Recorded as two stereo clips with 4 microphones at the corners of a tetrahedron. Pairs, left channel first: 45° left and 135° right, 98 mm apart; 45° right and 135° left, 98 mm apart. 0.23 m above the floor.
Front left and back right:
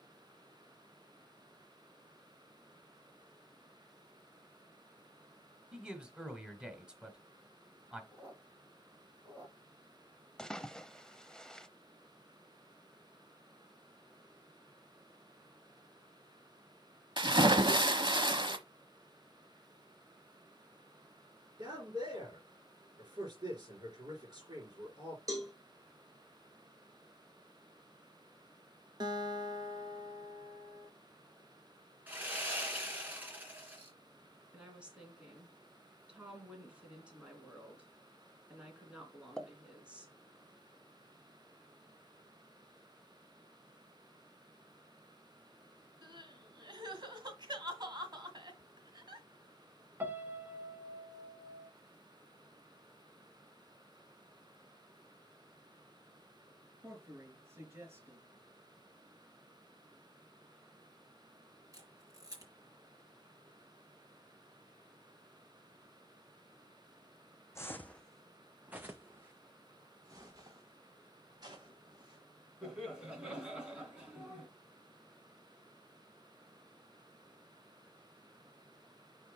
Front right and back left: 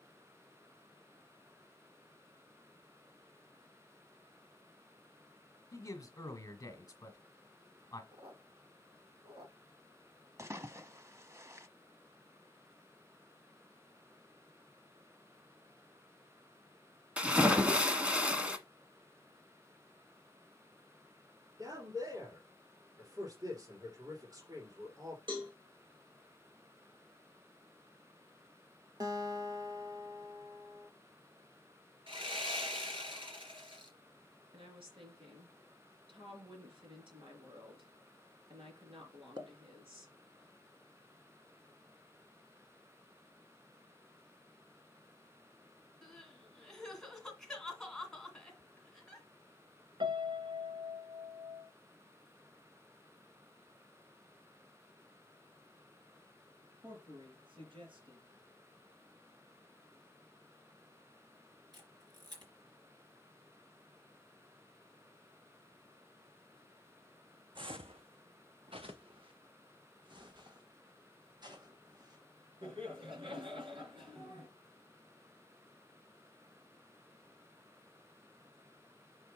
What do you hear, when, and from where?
5.7 s a man speaking: 60° right, 1.5 m
8.1 s a squeak: 150° left, 4 m
10.4 s a splash: 125° left, 0.5 m
17.2 s a splash: 150° right, 1.1 m
21.6 s a man speaking: 175° right, 3.5 m
25.3 s a cowbell: 170° left, 2 m
29.0 s a guitar: 175° right, 1.1 m
32.1 s sawing: 155° left, 2.5 m
34.5 s a woman speaking: 145° left, 3.5 m
39.4 s a pop: 125° left, 1.0 m
46.0 s crying: 130° right, 1.7 m
50.0 s a piano: 155° left, 0.6 m
56.8 s a man speaking: 165° left, 4 m
61.7 s a camera shutter: 170° left, 3 m
67.5 s footsteps: 105° left, 0.7 m; by 72.2 s straight behind, 3 m
72.6 s laughter: 145° left, 3.5 m